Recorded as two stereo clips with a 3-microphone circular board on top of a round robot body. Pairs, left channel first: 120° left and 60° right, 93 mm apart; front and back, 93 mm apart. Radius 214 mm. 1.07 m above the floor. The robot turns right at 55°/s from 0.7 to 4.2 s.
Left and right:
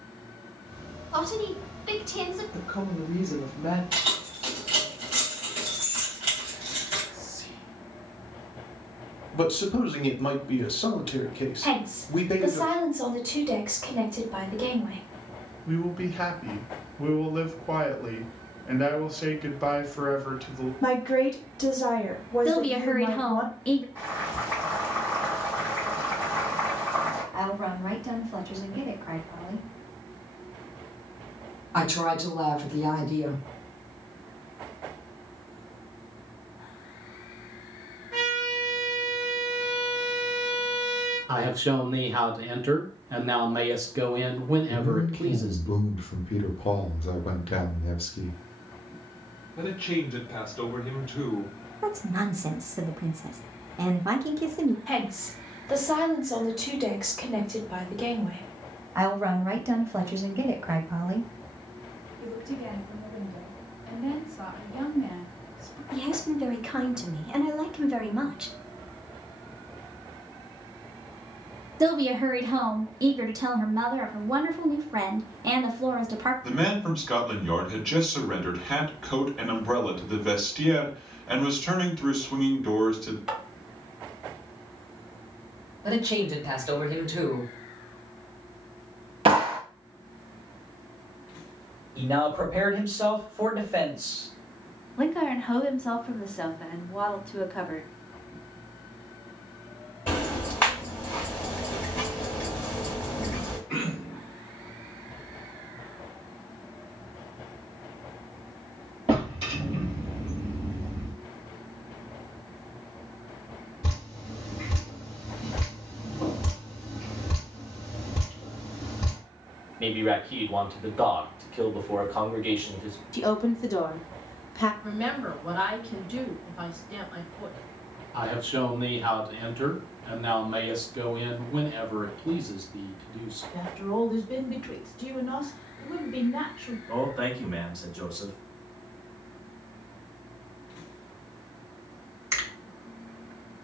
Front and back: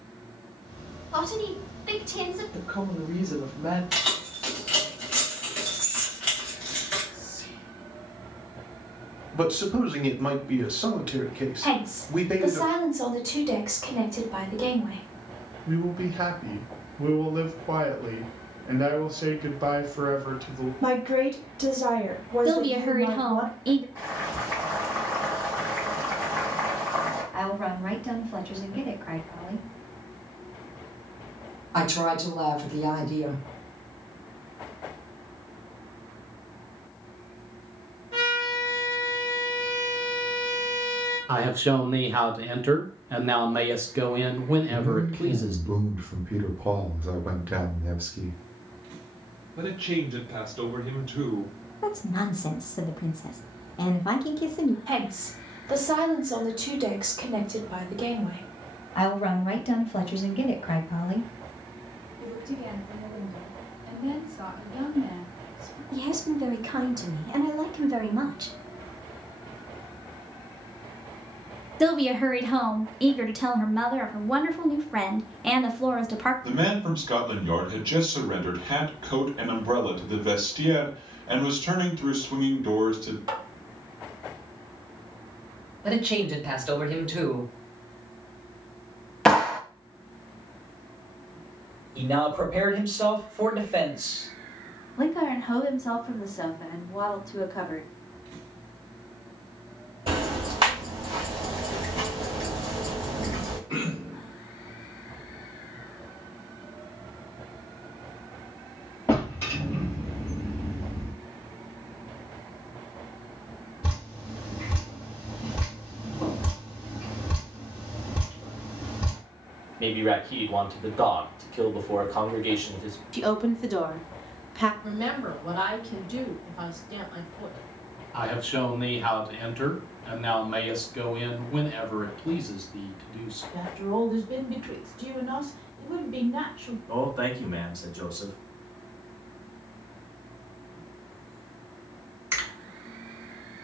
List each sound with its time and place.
1.1 s a woman speaking: 70° left, 1.7 m; by 2.4 s 140° left, 1.7 m
2.5 s a woman speaking: 85° left, 1.1 m; by 3.8 s 155° left, 1.1 m
3.9 s keys jangling: 95° right, 0.8 m; by 7.0 s 80° right, 0.8 m
7.1 s whispering: 115° right, 1.7 m
9.3 s a man speaking: 105° left, 0.7 m
11.6 s a woman speaking: 125° right, 1.7 m
15.7 s a man speaking: 150° right, 0.9 m
20.8 s a woman speaking: 175° left, 1.1 m
22.4 s a woman speaking: 165° right, 0.6 m
23.9 s boiling: 125° right, 1.8 m
27.3 s a woman speaking: 110° right, 1.6 m
31.7 s a woman speaking: 130° right, 1.6 m
38.1 s a trumpet: 150° right, 1.2 m
41.3 s a man speaking: 115° right, 0.5 m
44.7 s a man speaking: 110° left, 0.6 m
49.6 s a man speaking: 175° right, 0.9 m
51.8 s a woman speaking: 20° right, 0.6 m
54.9 s a woman speaking: 150° right, 1.3 m
59.0 s a woman speaking: 5° left, 0.6 m
62.2 s a woman speaking: 150° right, 1.6 m
65.9 s a woman speaking: 140° right, 0.8 m
71.8 s a woman speaking: 95° right, 0.6 m
76.4 s a man speaking: 155° right, 1.3 m
83.3 s tapping: 140° right, 1.5 m
85.8 s a man speaking: 100° right, 1.4 m
89.2 s a clap: 85° right, 0.7 m
92.0 s a man speaking: 120° right, 1.5 m
95.0 s a woman speaking: 45° left, 0.8 m
100.1 s ticking: 170° right, 1.5 m
103.7 s throat clearing: 145° right, 1.0 m
109.1 s a drawer: 65° right, 1.1 m
113.8 s dripping: 100° left, 0.5 m
119.8 s a man speaking: 130° right, 1.1 m
123.1 s a woman speaking: 95° left, 0.7 m
124.8 s a woman speaking: 140° right, 1.6 m
128.1 s a man speaking: 85° right, 1.3 m
133.5 s a woman speaking: 165° right, 1.3 m
136.9 s a man speaking: 140° right, 1.5 m
142.3 s a finger snap: 115° right, 1.7 m